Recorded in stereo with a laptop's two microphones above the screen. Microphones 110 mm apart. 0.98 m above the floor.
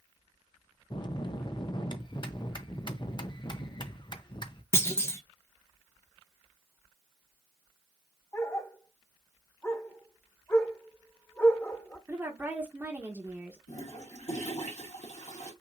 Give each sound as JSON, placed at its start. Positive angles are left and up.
{"t": 0.9, "sound": "a bell", "side_deg": 40, "distance_m": 0.5}
{"t": 4.7, "sound": "a clunk", "side_deg": 20, "distance_m": 0.8}
{"t": 8.3, "sound": "a dog barking", "side_deg": 20, "distance_m": 1.0}
{"t": 12.1, "sound": "a woman speaking", "side_deg": -20, "distance_m": 1.0}
{"t": 13.7, "sound": "a toilet flushing", "side_deg": 85, "distance_m": 1.5}